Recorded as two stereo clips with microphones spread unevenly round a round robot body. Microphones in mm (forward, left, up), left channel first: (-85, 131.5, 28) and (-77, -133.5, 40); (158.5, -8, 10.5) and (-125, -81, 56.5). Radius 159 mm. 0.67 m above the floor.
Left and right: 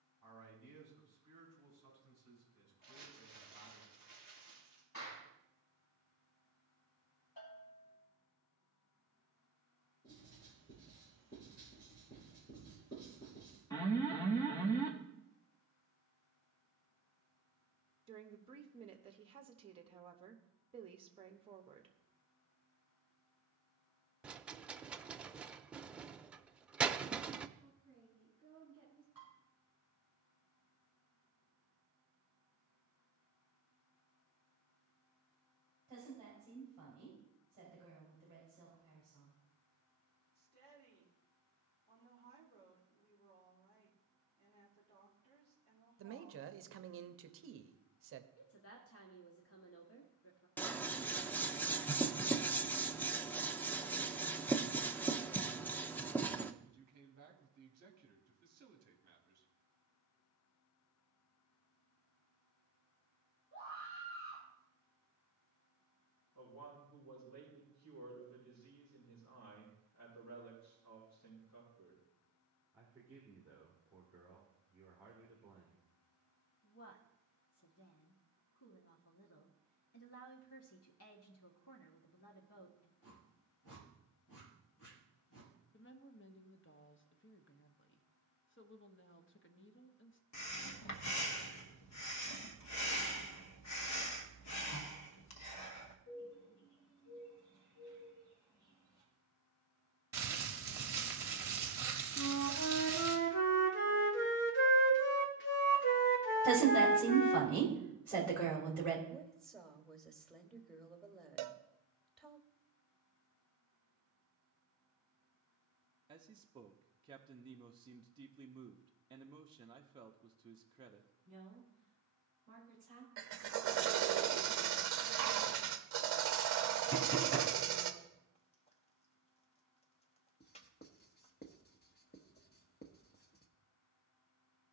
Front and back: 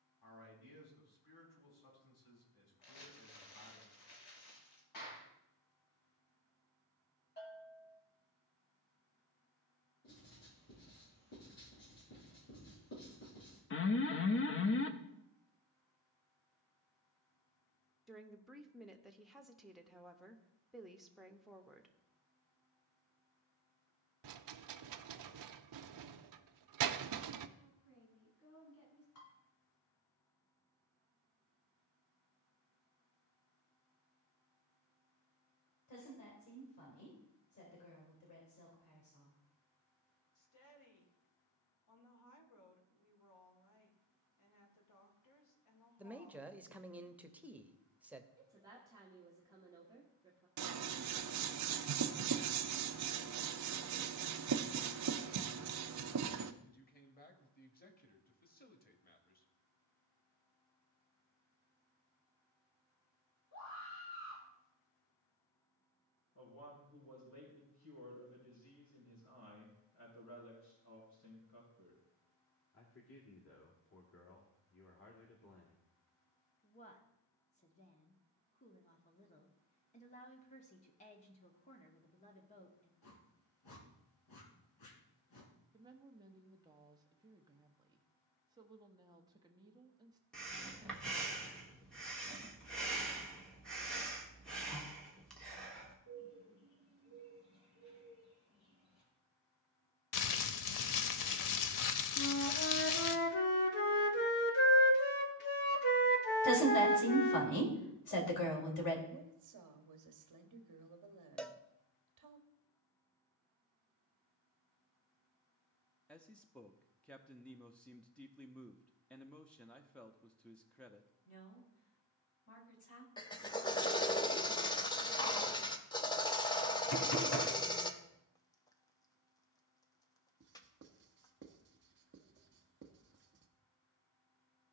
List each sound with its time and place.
0.2 s a man speaking: 15° left, 5 m
2.8 s crumpling: 25° left, 2.5 m
4.9 s a clap: 35° left, 4.5 m
7.4 s a bell: 75° left, 3.5 m
10.0 s writing: 10° left, 5.5 m
13.7 s an alarm: 20° left, 0.8 m
18.1 s a woman speaking: 55° right, 0.9 m
24.2 s a rattle: 175° right, 0.5 m
27.6 s a woman speaking: 20° right, 6 m
29.1 s dishes clattering: straight ahead, 5.5 m
35.9 s a woman speaking: 10° right, 3.5 m
40.4 s a woman speaking: 20° left, 2 m
46.0 s a man speaking: 75° right, 0.8 m
48.4 s a woman speaking: 110° left, 1.3 m
50.6 s scissors: 170° left, 0.7 m
56.6 s a man speaking: 30° right, 1.7 m
63.5 s a scream: 40° left, 2.0 m
66.3 s a man speaking: 60° left, 3.5 m
72.7 s a man speaking: 5° right, 1.8 m
76.6 s a woman speaking: 75° left, 1.1 m
83.0 s a whoosh: 35° left, 2 m
85.7 s a woman speaking: 110° left, 0.9 m
90.3 s breathing: 100° left, 1.2 m
96.1 s a bird: 50° left, 4 m
100.1 s crumpling: 10° right, 0.7 m
102.2 s a flute: 55° left, 1.0 m
106.4 s a woman speaking: 10° left, 3 m
109.1 s a woman speaking: straight behind, 1.3 m
111.4 s a cowbell: 70° right, 0.6 m
116.1 s a man speaking: 40° right, 0.6 m
121.2 s a woman speaking: 25° right, 3.5 m
123.2 s a drill: 55° right, 0.7 m
126.9 s knocking: 20° right, 4.5 m
128.3 s frying: 60° left, 0.7 m
130.4 s writing: 140° left, 0.9 m